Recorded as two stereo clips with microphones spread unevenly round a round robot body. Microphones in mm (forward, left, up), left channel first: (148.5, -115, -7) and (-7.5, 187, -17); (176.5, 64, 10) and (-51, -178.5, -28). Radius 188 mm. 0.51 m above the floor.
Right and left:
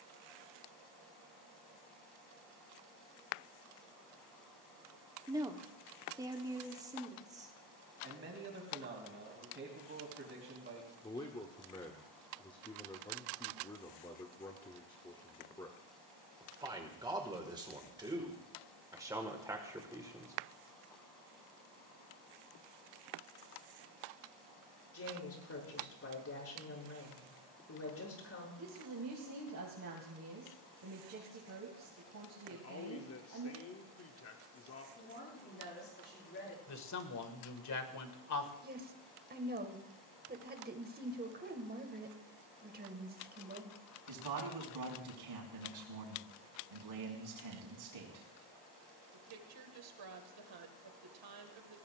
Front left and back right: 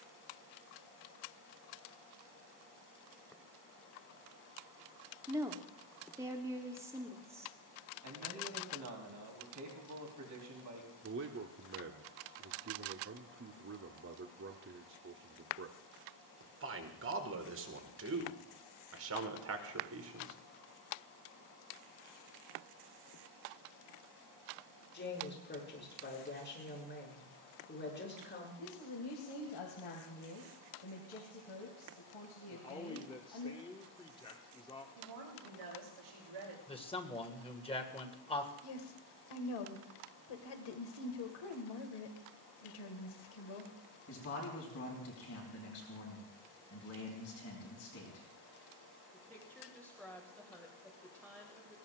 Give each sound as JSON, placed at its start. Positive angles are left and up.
{"t": 5.3, "sound": "a woman speaking", "azimuth_deg": 175, "distance_m": 1.2}
{"t": 8.0, "sound": "a man speaking", "azimuth_deg": 180, "distance_m": 3.5}
{"t": 11.0, "sound": "a man speaking", "azimuth_deg": -135, "distance_m": 1.1}
{"t": 16.4, "sound": "a man speaking", "azimuth_deg": -170, "distance_m": 1.9}
{"t": 18.9, "sound": "a man speaking", "azimuth_deg": -165, "distance_m": 1.8}
{"t": 24.9, "sound": "a woman speaking", "azimuth_deg": -15, "distance_m": 7.5}
{"t": 28.6, "sound": "a woman speaking", "azimuth_deg": 80, "distance_m": 3.0}
{"t": 32.5, "sound": "a man speaking", "azimuth_deg": -30, "distance_m": 1.3}
{"t": 35.0, "sound": "a woman speaking", "azimuth_deg": -130, "distance_m": 8.5}
{"t": 36.7, "sound": "a man speaking", "azimuth_deg": -30, "distance_m": 2.0}
{"t": 38.6, "sound": "a woman speaking", "azimuth_deg": 55, "distance_m": 2.5}
{"t": 44.1, "sound": "a man speaking", "azimuth_deg": 105, "distance_m": 5.0}
{"t": 49.1, "sound": "a woman speaking", "azimuth_deg": 135, "distance_m": 2.5}